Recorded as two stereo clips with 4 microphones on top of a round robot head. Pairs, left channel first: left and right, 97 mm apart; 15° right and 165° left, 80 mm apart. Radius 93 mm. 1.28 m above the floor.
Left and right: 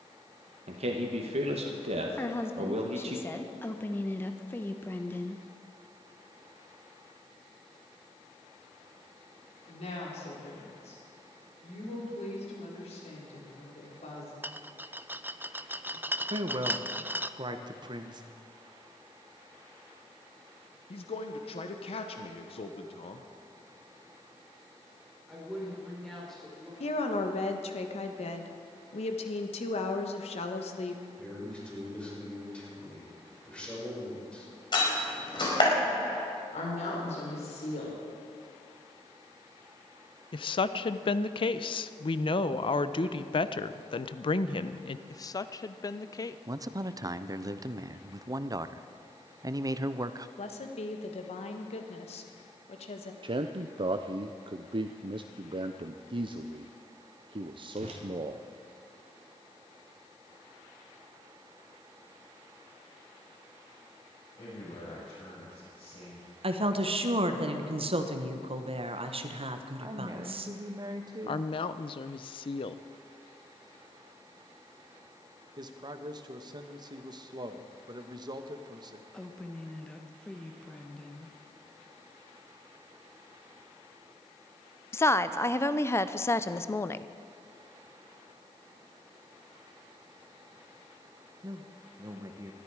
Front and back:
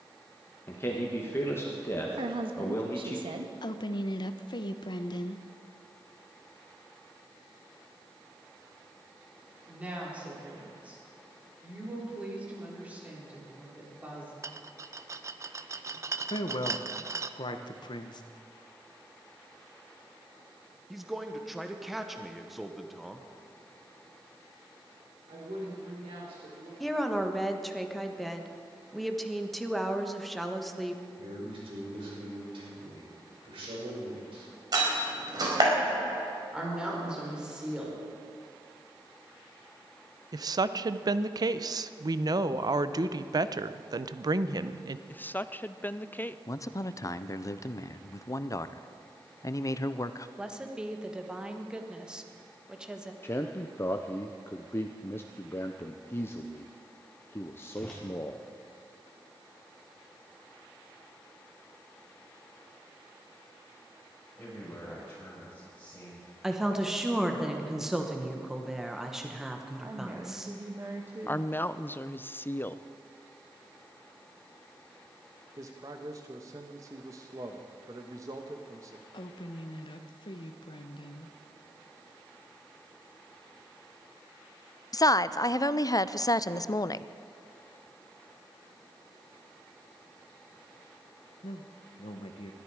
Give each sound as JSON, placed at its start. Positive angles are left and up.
{"t": 0.7, "sound": "a man speaking", "azimuth_deg": -80, "distance_m": 1.4}
{"t": 2.2, "sound": "a woman speaking", "azimuth_deg": 155, "distance_m": 1.5}
{"t": 3.6, "sound": "a woman speaking", "azimuth_deg": 20, "distance_m": 0.9}
{"t": 9.7, "sound": "a woman speaking", "azimuth_deg": 95, "distance_m": 4.5}
{"t": 14.4, "sound": "a rattle", "azimuth_deg": -155, "distance_m": 0.6}
{"t": 16.3, "sound": "a man speaking", "azimuth_deg": -45, "distance_m": 1.1}
{"t": 20.9, "sound": "a man speaking", "azimuth_deg": 80, "distance_m": 1.1}
{"t": 25.3, "sound": "a woman speaking", "azimuth_deg": 175, "distance_m": 4.5}
{"t": 26.8, "sound": "a woman speaking", "azimuth_deg": 75, "distance_m": 1.4}
{"t": 31.2, "sound": "a man speaking", "azimuth_deg": 170, "distance_m": 6.5}
{"t": 34.7, "sound": "a door slam", "azimuth_deg": 130, "distance_m": 4.5}
{"t": 36.5, "sound": "a woman speaking", "azimuth_deg": 85, "distance_m": 4.0}
{"t": 40.3, "sound": "a woman speaking", "azimuth_deg": 125, "distance_m": 0.6}
{"t": 45.1, "sound": "a woman speaking", "azimuth_deg": 50, "distance_m": 0.6}
{"t": 46.5, "sound": "a man speaking", "azimuth_deg": -50, "distance_m": 0.6}
{"t": 50.4, "sound": "a woman speaking", "azimuth_deg": 85, "distance_m": 1.6}
{"t": 53.2, "sound": "a man speaking", "azimuth_deg": -70, "distance_m": 0.6}
{"t": 57.8, "sound": "a whoosh", "azimuth_deg": -100, "distance_m": 1.8}
{"t": 64.4, "sound": "a man speaking", "azimuth_deg": 55, "distance_m": 7.0}
{"t": 66.4, "sound": "a woman speaking", "azimuth_deg": -110, "distance_m": 1.3}
{"t": 69.8, "sound": "a woman speaking", "azimuth_deg": -135, "distance_m": 0.9}
{"t": 71.3, "sound": "a woman speaking", "azimuth_deg": 50, "distance_m": 0.6}
{"t": 75.6, "sound": "a man speaking", "azimuth_deg": -135, "distance_m": 1.1}
{"t": 79.1, "sound": "a woman speaking", "azimuth_deg": 10, "distance_m": 1.0}
{"t": 84.9, "sound": "a woman speaking", "azimuth_deg": 25, "distance_m": 0.5}
{"t": 91.4, "sound": "a man speaking", "azimuth_deg": -30, "distance_m": 0.8}